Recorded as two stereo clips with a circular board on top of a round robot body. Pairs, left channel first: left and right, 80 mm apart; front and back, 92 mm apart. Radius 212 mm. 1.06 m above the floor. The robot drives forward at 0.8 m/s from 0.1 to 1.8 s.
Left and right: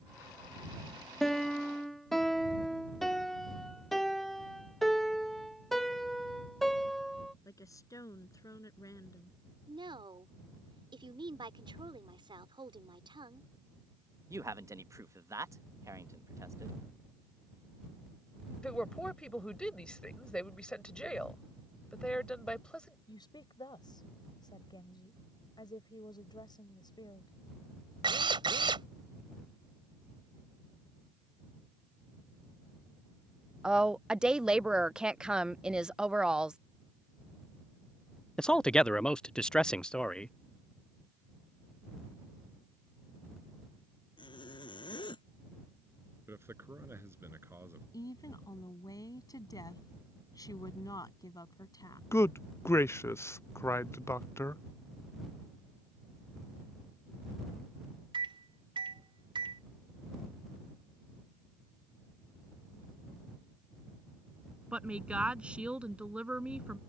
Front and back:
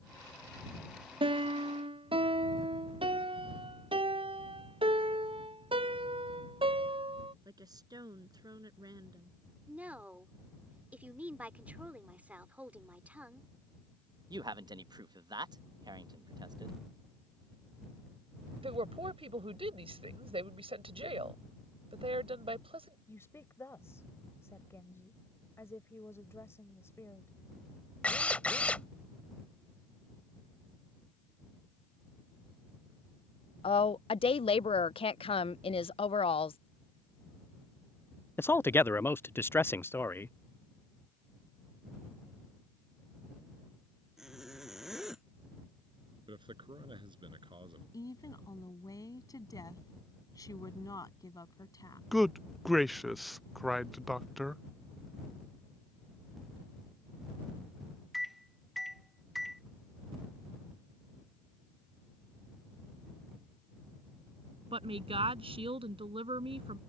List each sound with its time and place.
1.2 s a piano: 175° left
7.5 s a woman speaking: 135° left
9.7 s a woman speaking: 105° right
14.3 s a man speaking: 140° right
18.6 s a woman speaking: 170° left
23.1 s a woman speaking: 65° left
28.0 s a drill: 75° right
33.6 s a woman speaking: 10° right
38.4 s a man speaking: 20° left
44.2 s a zipper: 95° left
46.3 s a man speaking: 150° right
47.9 s a woman speaking: 50° left
52.1 s a man speaking: 90° left
58.1 s a microwave: 90° right
64.7 s a woman speaking: 165° right